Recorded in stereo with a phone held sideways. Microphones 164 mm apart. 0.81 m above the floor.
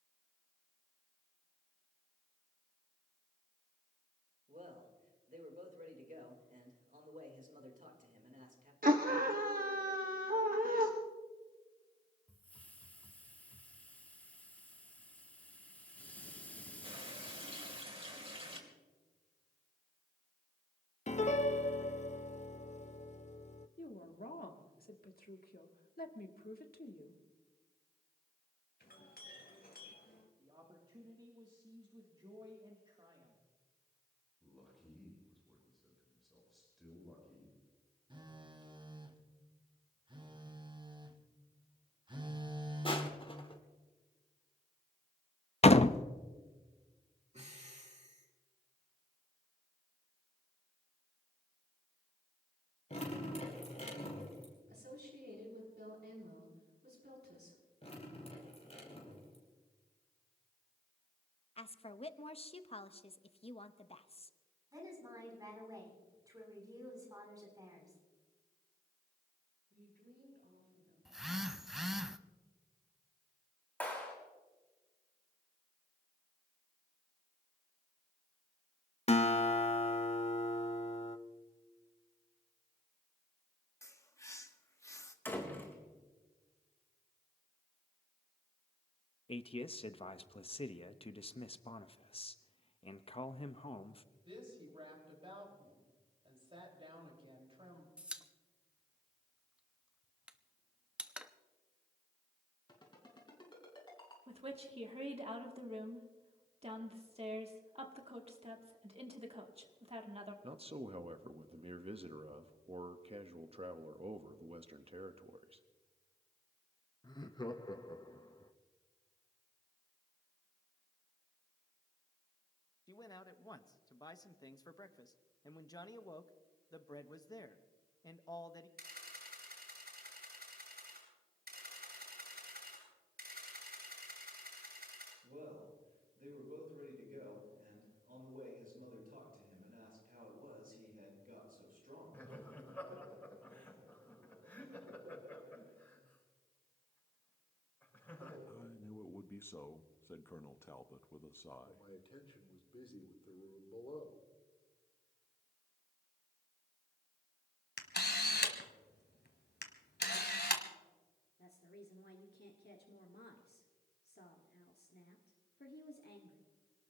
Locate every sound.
4.5 s a man speaking: 55° right (ahead or behind), 3 m
8.8 s a scream: 60° right (ahead or behind), 1.3 m
12.3 s a hiss: 10° left (ahead or behind), 0.9 m
16.8 s a running tap: 35° right (ahead or behind), 3 m
21.1 s a piano: 45° left (ahead or behind), 0.7 m
23.8 s a woman speaking: 65° left (ahead or behind), 2 m
28.8 s a clink: 70° left (ahead or behind), 3 m
30.4 s a man speaking: 30° right (ahead or behind), 2 m
34.4 s a man speaking: centre (ahead or behind), 6.5 m
38.1 s a phone buzzing: 30° right (ahead or behind), 1.4 m
42.9 s crushing: 30° left (ahead or behind), 1.5 m
45.6 s a door slam: 40° left (ahead or behind), 0.6 m
47.3 s breathing: 45° right (ahead or behind), 3 m
52.9 s dripping: 45° left (ahead or behind), 5.5 m
54.7 s a woman speaking: 85° right, 6.5 m
57.8 s dripping: 40° left (ahead or behind), 6 m
61.6 s a woman speaking: 35° left (ahead or behind), 0.8 m
64.7 s a woman speaking: 20° right (ahead or behind), 6.5 m
69.7 s a woman speaking: 75° right (ahead or behind), 7 m
71.0 s a phone buzzing: centre (ahead or behind), 0.7 m
73.8 s a clap: 10° left (ahead or behind), 5 m
79.1 s a guitar: 40° left (ahead or behind), 0.9 m
83.8 s a bird: 15° left (ahead or behind), 1.1 m
85.2 s a door slam: 15° left (ahead or behind), 3 m
89.3 s a man speaking: 35° left (ahead or behind), 0.8 m
94.2 s a woman speaking: 35° right (ahead or behind), 4.5 m
98.0 s a pop: 5° right (ahead or behind), 0.8 m
102.7 s a ringtone: 30° left (ahead or behind), 4 m
104.3 s a woman speaking: 40° right (ahead or behind), 2 m
110.4 s a man speaking: 35° right (ahead or behind), 0.8 m
117.0 s laughter: 25° left (ahead or behind), 0.8 m
122.9 s a man speaking: 25° left (ahead or behind), 0.8 m
128.8 s a camera shutter: 75° right (ahead or behind), 8.5 m
135.2 s a man speaking: 60° right (ahead or behind), 8.5 m
142.1 s laughter: 10° left (ahead or behind), 7 m
148.5 s a man speaking: 15° left (ahead or behind), 0.7 m
151.7 s a man speaking: 30° left (ahead or behind), 1.9 m
157.8 s a camera shutter: 80° left, 1.7 m
161.4 s a woman speaking: 75° left (ahead or behind), 1.6 m